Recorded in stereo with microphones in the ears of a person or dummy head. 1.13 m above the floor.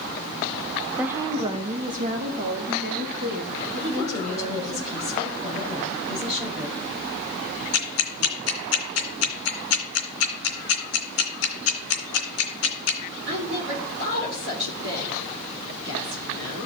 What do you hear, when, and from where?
1.0 s a woman speaking: 10° right (ahead or behind), 0.7 m; by 4.8 s 60° right (ahead or behind), 3 m
3.8 s a woman speaking: 30° right (ahead or behind), 3 m
7.7 s ticking: 75° left (ahead or behind), 2.5 m
13.3 s a woman speaking: 65° right (ahead or behind), 3 m